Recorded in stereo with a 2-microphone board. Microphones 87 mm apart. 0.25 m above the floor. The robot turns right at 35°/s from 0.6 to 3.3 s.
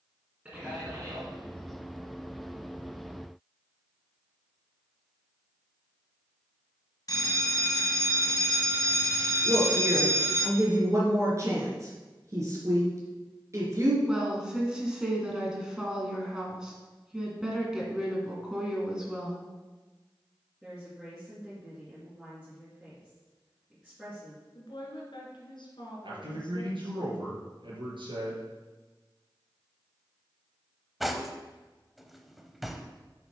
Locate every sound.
0.5 s a man speaking: 15° right (ahead or behind), 2 m; by 1.3 s 35° right (ahead or behind), 2 m
7.1 s a bell: 50° left (ahead or behind), 1.4 m
9.4 s a woman speaking: 35° right (ahead or behind), 3 m
14.1 s a woman speaking: 5° right (ahead or behind), 2.5 m
20.6 s a woman speaking: 5° right (ahead or behind), 3.5 m
24.6 s a woman speaking: 65° left (ahead or behind), 3 m
26.0 s a man speaking: 70° right (ahead or behind), 4 m
31.0 s cutlery clinking: centre (ahead or behind), 0.8 m